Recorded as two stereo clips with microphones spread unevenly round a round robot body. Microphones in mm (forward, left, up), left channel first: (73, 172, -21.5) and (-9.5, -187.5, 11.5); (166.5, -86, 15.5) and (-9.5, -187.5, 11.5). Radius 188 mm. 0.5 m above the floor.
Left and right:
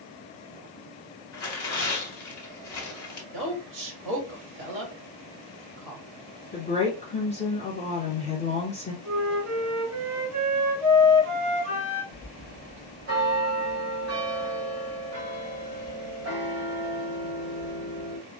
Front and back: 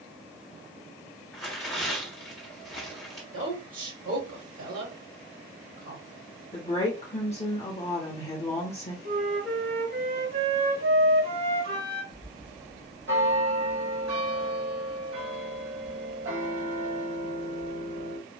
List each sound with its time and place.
1.3 s tearing paper: 105° left, 1.1 m
3.3 s a woman speaking: 165° right, 1.8 m
6.5 s a woman speaking: 35° left, 1.3 m
9.0 s a flute: 155° right, 1.8 m
12.1 s a bell: 155° right, 2.5 m